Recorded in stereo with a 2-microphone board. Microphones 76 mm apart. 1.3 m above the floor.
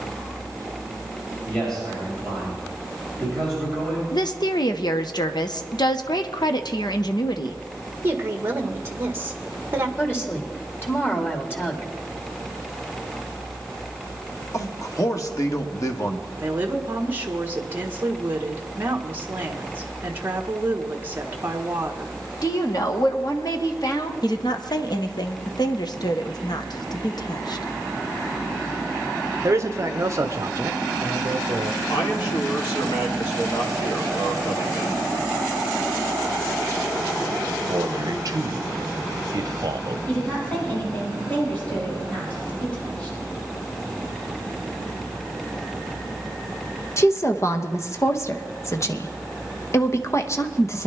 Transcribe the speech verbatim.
Yes, I replied, because we're going. This theory of yours, Jervis, does great credit to your ingenuity. We agree willingly to this, but now go to sleep. Tomorrow I will tell you. Of course they don't live on... They live upon the shores of densely wooded, mountainous lands, and travel little except by water. Do you know where one may be found? He did not say anything. The finger stood it was not to be touched. There is in fact no such object, and therefore... I am sure Sir Magnus will not fear our coming in. Or two, it followed. He did not say anything. The finger stood it was not to be touched. She's so fond of Missus Forster, said she. It will be quite shocking to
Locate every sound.
1.5 s a man speaking: 10° left (ahead or behind), 7.5 m
4.1 s a woman speaking: 65° left (ahead or behind), 0.8 m
8.0 s a woman speaking: 30° right (ahead or behind), 1.6 m
10.0 s a woman speaking: 30° left (ahead or behind), 2 m
14.5 s a man speaking: 45° left (ahead or behind), 1.3 m
16.4 s a woman speaking: 25° right (ahead or behind), 1.4 m
22.4 s a woman speaking: 55° left (ahead or behind), 1.6 m
24.2 s a woman speaking: 60° left (ahead or behind), 1.1 m
29.4 s a man speaking: 40° right (ahead or behind), 1.0 m
31.9 s a man speaking: 70° left (ahead or behind), 2.5 m
37.7 s a man speaking: 50° right (ahead or behind), 1.1 m
40.1 s a woman speaking: 20° left (ahead or behind), 8 m
47.0 s a woman speaking: 40° left (ahead or behind), 1.0 m